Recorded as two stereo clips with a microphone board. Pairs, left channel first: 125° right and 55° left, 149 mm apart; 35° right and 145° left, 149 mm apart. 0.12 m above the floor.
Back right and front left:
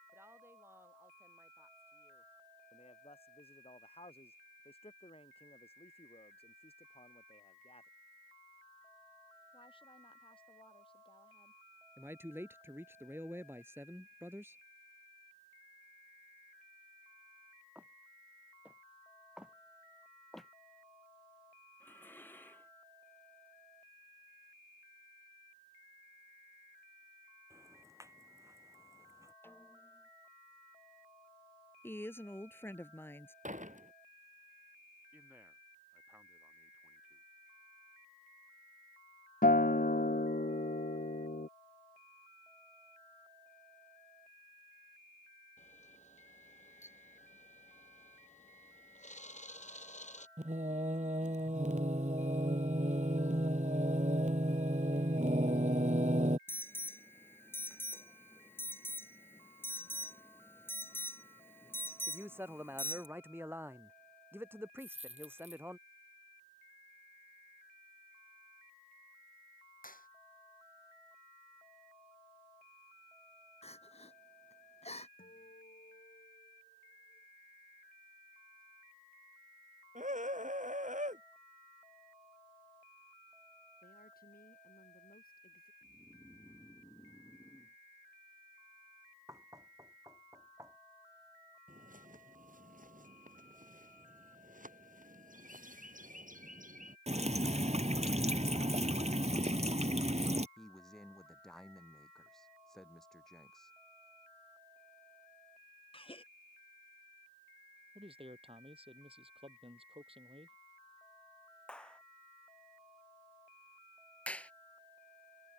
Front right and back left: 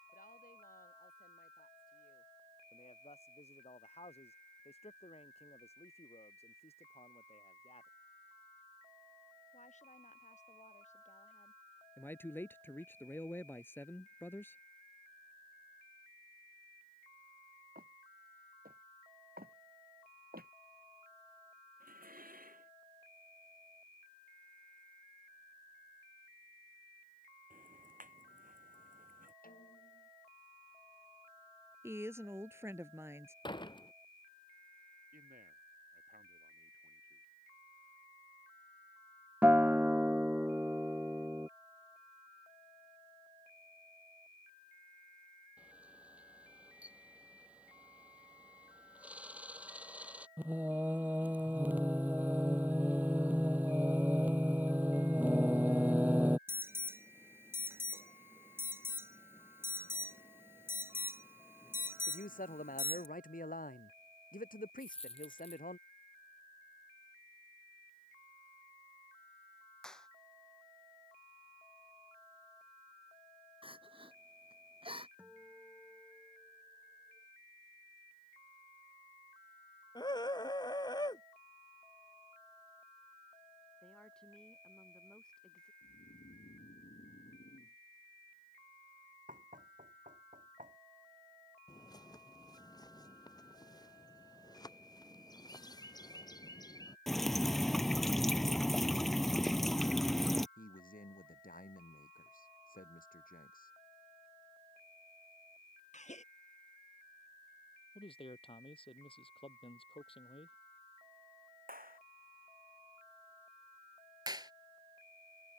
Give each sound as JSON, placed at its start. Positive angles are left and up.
{"t": 0.1, "sound": "a woman speaking", "azimuth_deg": -20}
{"t": 2.7, "sound": "a man speaking", "azimuth_deg": -80}
{"t": 9.5, "sound": "a woman speaking", "azimuth_deg": -70}
{"t": 12.0, "sound": "a man speaking", "azimuth_deg": 15}
{"t": 17.8, "sound": "footsteps", "azimuth_deg": 135}
{"t": 21.8, "sound": "dishes clattering", "azimuth_deg": 160}
{"t": 27.5, "sound": "ticking", "azimuth_deg": 125}
{"t": 29.4, "sound": "a snare drum", "azimuth_deg": -50}
{"t": 31.8, "sound": "a woman speaking", "azimuth_deg": -175}
{"t": 33.4, "sound": "a door slam", "azimuth_deg": 25}
{"t": 35.1, "sound": "a man speaking", "azimuth_deg": 135}
{"t": 39.4, "sound": "a guitar", "azimuth_deg": -135}
{"t": 45.6, "sound": "a camera shutter", "azimuth_deg": -135}
{"t": 50.4, "sound": "singing", "azimuth_deg": 70}
{"t": 56.5, "sound": "an alarm", "azimuth_deg": -170}
{"t": 62.1, "sound": "a man speaking", "azimuth_deg": -20}
{"t": 64.8, "sound": "a dropped coin", "azimuth_deg": 15}
{"t": 69.8, "sound": "a clap", "azimuth_deg": -120}
{"t": 73.6, "sound": "crying", "azimuth_deg": -165}
{"t": 75.2, "sound": "a guitar", "azimuth_deg": -135}
{"t": 80.0, "sound": "a scream", "azimuth_deg": 25}
{"t": 83.8, "sound": "a woman speaking", "azimuth_deg": -120}
{"t": 85.8, "sound": "snoring", "azimuth_deg": -50}
{"t": 89.3, "sound": "knocking", "azimuth_deg": 120}
{"t": 91.7, "sound": "a bird", "azimuth_deg": 30}
{"t": 97.1, "sound": "dripping", "azimuth_deg": 55}
{"t": 100.6, "sound": "a man speaking", "azimuth_deg": -40}
{"t": 105.9, "sound": "a gasp", "azimuth_deg": -75}
{"t": 108.0, "sound": "a man speaking", "azimuth_deg": 10}
{"t": 111.7, "sound": "a clap", "azimuth_deg": 150}
{"t": 114.3, "sound": "a clap", "azimuth_deg": 165}